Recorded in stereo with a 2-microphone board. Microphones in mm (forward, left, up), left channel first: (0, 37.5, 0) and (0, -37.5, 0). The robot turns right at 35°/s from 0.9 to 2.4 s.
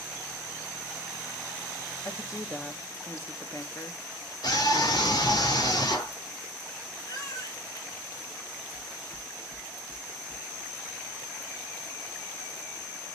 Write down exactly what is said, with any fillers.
I could do that, answered the baker.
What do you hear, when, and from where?
2.0 s a woman speaking: 45° left (ahead or behind), 1.1 m; by 4.3 s 40° left (ahead or behind), 1.1 m
4.4 s a scream: 65° left (ahead or behind), 3 m
7.0 s a baby crying: 55° left (ahead or behind), 4 m
8.7 s knocking: 35° left (ahead or behind), 4 m